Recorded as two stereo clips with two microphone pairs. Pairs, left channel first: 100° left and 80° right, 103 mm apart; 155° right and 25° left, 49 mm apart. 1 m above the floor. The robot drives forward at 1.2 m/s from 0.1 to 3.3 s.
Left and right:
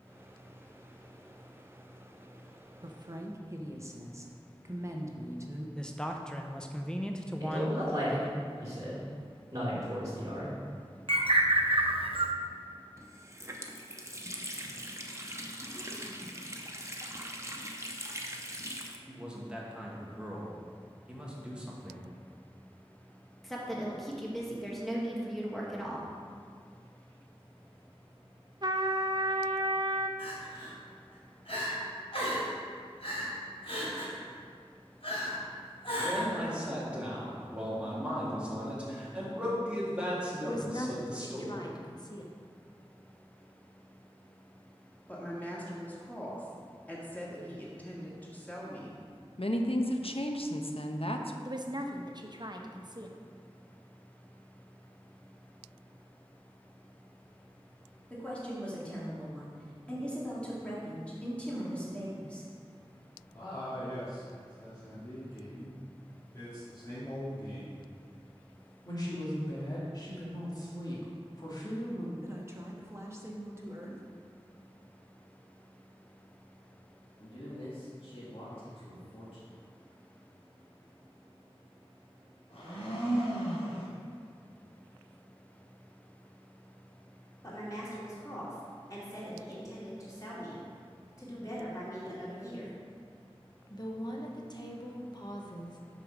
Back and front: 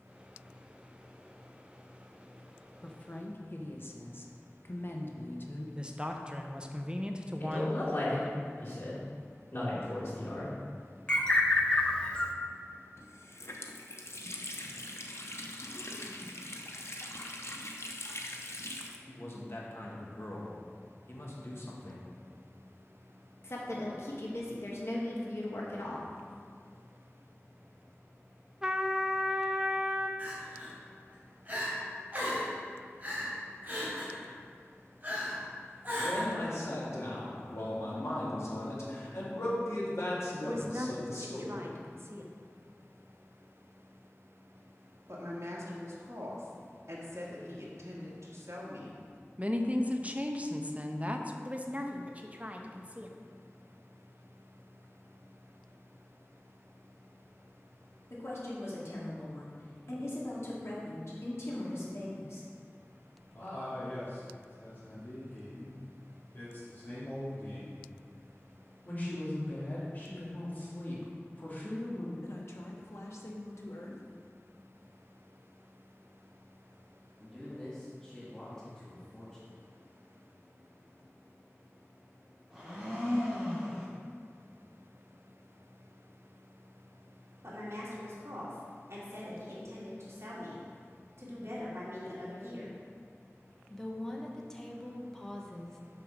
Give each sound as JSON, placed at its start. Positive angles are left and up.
{"t": 2.8, "sound": "a woman speaking", "azimuth_deg": -80, "distance_m": 0.7}
{"t": 5.8, "sound": "a man speaking", "azimuth_deg": 25, "distance_m": 0.6}
{"t": 7.4, "sound": "a man speaking", "azimuth_deg": -135, "distance_m": 3.0}
{"t": 11.1, "sound": "a bird", "azimuth_deg": -90, "distance_m": 0.7}
{"t": 13.0, "sound": "a running tap", "azimuth_deg": -140, "distance_m": 0.7}
{"t": 19.1, "sound": "a man speaking", "azimuth_deg": -155, "distance_m": 1.5}
{"t": 23.4, "sound": "a woman speaking", "azimuth_deg": -170, "distance_m": 1.3}
{"t": 28.6, "sound": "a trumpet", "azimuth_deg": -45, "distance_m": 0.5}
{"t": 30.2, "sound": "crying", "azimuth_deg": 80, "distance_m": 3.0}
{"t": 36.0, "sound": "a man speaking", "azimuth_deg": -155, "distance_m": 2.0}
{"t": 40.4, "sound": "a woman speaking", "azimuth_deg": 50, "distance_m": 1.0}
{"t": 45.1, "sound": "a woman speaking", "azimuth_deg": 25, "distance_m": 1.6}
{"t": 49.4, "sound": "a woman speaking", "azimuth_deg": 80, "distance_m": 0.7}
{"t": 51.5, "sound": "a woman speaking", "azimuth_deg": -35, "distance_m": 0.8}
{"t": 58.1, "sound": "a woman speaking", "azimuth_deg": 180, "distance_m": 2.0}
{"t": 63.3, "sound": "a man speaking", "azimuth_deg": 165, "distance_m": 2.5}
{"t": 68.8, "sound": "a woman speaking", "azimuth_deg": 150, "distance_m": 2.0}
{"t": 72.2, "sound": "a woman speaking", "azimuth_deg": -140, "distance_m": 1.2}
{"t": 77.2, "sound": "a man speaking", "azimuth_deg": 125, "distance_m": 1.8}
{"t": 82.5, "sound": "a blender", "azimuth_deg": 110, "distance_m": 3.0}
{"t": 87.4, "sound": "a woman speaking", "azimuth_deg": 45, "distance_m": 2.5}
{"t": 93.7, "sound": "a woman speaking", "azimuth_deg": 125, "distance_m": 1.0}